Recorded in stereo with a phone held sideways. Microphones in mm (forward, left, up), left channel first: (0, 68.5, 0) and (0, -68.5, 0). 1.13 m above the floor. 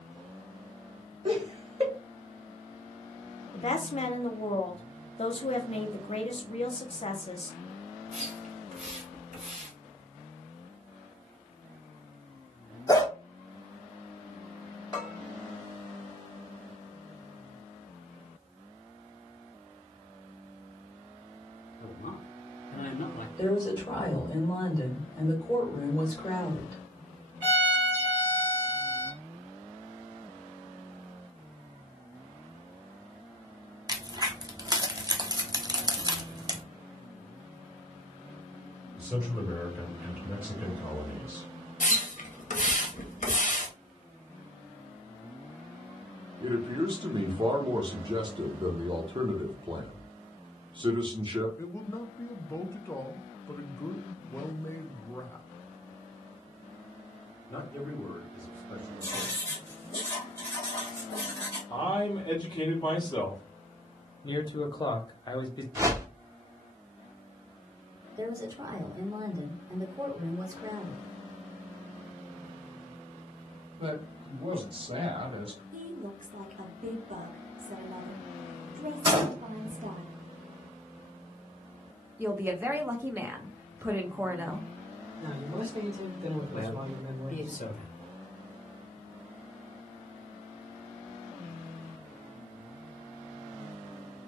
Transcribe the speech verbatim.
The best men in the world, those who have made the greatest real successes, There was a trial in London, and the courtroom was crowded. Central American and Mexican colonies. It appears to me far more suggestive than the alternative plan. Citizenship. It will not be a boat at all, but a good, well-made grab. Not every word is expressive. I'm educated myself. Near two o'clock, I was be- There was a trial in London, and the courtroom was crowded. But he wasn't sad as... He looks like a big bug, said another, dressed in fine style. You'll be a very lucky man, put in Coronel. Now, you must need to dinner with us while you're in Beef soda.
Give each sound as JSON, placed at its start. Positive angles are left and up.
{"t": 1.2, "sound": "laughter", "side_deg": -40, "distance_m": 1.2}
{"t": 3.5, "sound": "a woman speaking", "side_deg": 50, "distance_m": 0.6}
{"t": 8.1, "sound": "a splash", "side_deg": -60, "distance_m": 1.3}
{"t": 12.9, "sound": "a dog barking", "side_deg": 25, "distance_m": 1.0}
{"t": 14.9, "sound": "a bell", "side_deg": 25, "distance_m": 1.3}
{"t": 21.8, "sound": "a man speaking", "side_deg": 70, "distance_m": 0.6}
{"t": 23.4, "sound": "a woman speaking", "side_deg": 25, "distance_m": 1.4}
{"t": 27.4, "sound": "a violin", "side_deg": 15, "distance_m": 0.8}
{"t": 33.9, "sound": "a crack", "side_deg": -30, "distance_m": 0.6}
{"t": 39.0, "sound": "a man speaking", "side_deg": -10, "distance_m": 1.1}
{"t": 41.8, "sound": "a splash", "side_deg": 70, "distance_m": 0.8}
{"t": 46.4, "sound": "a man speaking", "side_deg": -35, "distance_m": 0.7}
{"t": 51.6, "sound": "a man speaking", "side_deg": 20, "distance_m": 0.5}
{"t": 57.5, "sound": "a man speaking", "side_deg": 20, "distance_m": 1.1}
{"t": 59.0, "sound": "writing", "side_deg": 15, "distance_m": 1.6}
{"t": 61.7, "sound": "a man speaking", "side_deg": 35, "distance_m": 1.2}
{"t": 64.2, "sound": "a man speaking", "side_deg": 30, "distance_m": 0.5}
{"t": 65.8, "sound": "a whoosh", "side_deg": -25, "distance_m": 0.6}
{"t": 68.2, "sound": "a woman speaking", "side_deg": -25, "distance_m": 0.8}
{"t": 73.8, "sound": "a man speaking", "side_deg": -40, "distance_m": 1.0}
{"t": 75.7, "sound": "a woman speaking", "side_deg": -70, "distance_m": 0.9}
{"t": 79.0, "sound": "a door slam", "side_deg": -40, "distance_m": 1.3}
{"t": 82.2, "sound": "a woman speaking", "side_deg": -15, "distance_m": 0.6}
{"t": 85.2, "sound": "a man speaking", "side_deg": -45, "distance_m": 1.2}
{"t": 86.5, "sound": "a man speaking", "side_deg": 65, "distance_m": 0.9}